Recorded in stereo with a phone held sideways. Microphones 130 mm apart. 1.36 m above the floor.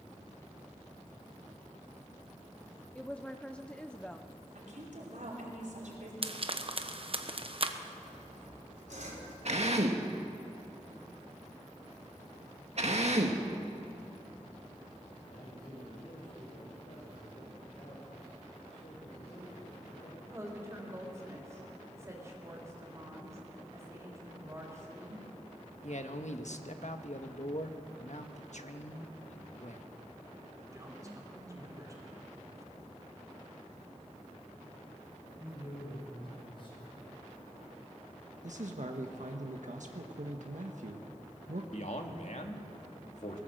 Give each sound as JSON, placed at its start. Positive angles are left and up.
{"t": 3.0, "sound": "a woman speaking", "side_deg": 10, "distance_m": 0.7}
{"t": 4.5, "sound": "a woman speaking", "side_deg": -75, "distance_m": 5.0}
{"t": 6.2, "sound": "frying", "side_deg": -45, "distance_m": 1.1}
{"t": 8.0, "sound": "sawing", "side_deg": -75, "distance_m": 4.5}
{"t": 9.4, "sound": "a drill", "side_deg": -55, "distance_m": 1.7}
{"t": 15.2, "sound": "a man speaking", "side_deg": 75, "distance_m": 6.5}
{"t": 20.2, "sound": "a woman speaking", "side_deg": -20, "distance_m": 4.0}
{"t": 25.8, "sound": "a man speaking", "side_deg": 65, "distance_m": 1.3}
{"t": 30.7, "sound": "a man speaking", "side_deg": -25, "distance_m": 3.5}
{"t": 35.4, "sound": "a man speaking", "side_deg": 40, "distance_m": 6.5}
{"t": 38.4, "sound": "a man speaking", "side_deg": -70, "distance_m": 1.3}
{"t": 41.7, "sound": "a man speaking", "side_deg": 60, "distance_m": 2.0}